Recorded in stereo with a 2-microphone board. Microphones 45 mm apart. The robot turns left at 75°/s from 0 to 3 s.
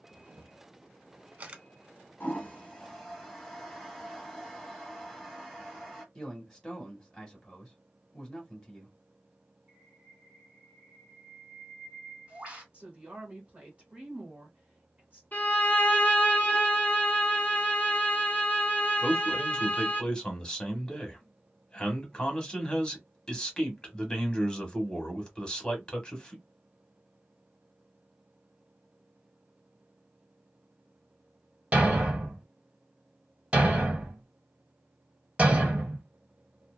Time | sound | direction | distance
0.1 | a camera shutter | 35° right (ahead or behind) | 0.5 m
2.2 | a toilet flushing | 40° left (ahead or behind) | 1.3 m
6.2 | a man speaking | 15° left (ahead or behind) | 1.2 m
9.7 | a bird | 30° right (ahead or behind) | 1.5 m
12.7 | a woman speaking | 30° right (ahead or behind) | 1.3 m
15.3 | a violin | 45° left (ahead or behind) | 1.0 m
19.0 | a man speaking | 20° left (ahead or behind) | 1.0 m
31.7 | a thud | 30° right (ahead or behind) | 1.2 m